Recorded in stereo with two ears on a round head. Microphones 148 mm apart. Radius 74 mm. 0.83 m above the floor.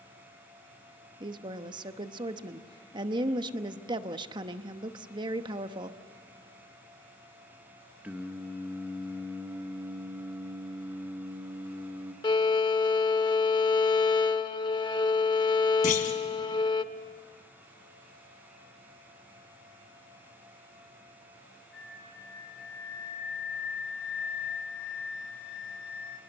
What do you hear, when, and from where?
1.2 s a woman speaking: 25° right (ahead or behind), 0.9 m
8.0 s singing: 10° right (ahead or behind), 1.0 m
12.2 s a violin: 25° left (ahead or behind), 0.7 m
15.8 s a clunk: 55° left (ahead or behind), 1.8 m
21.7 s a flute: 80° left, 4 m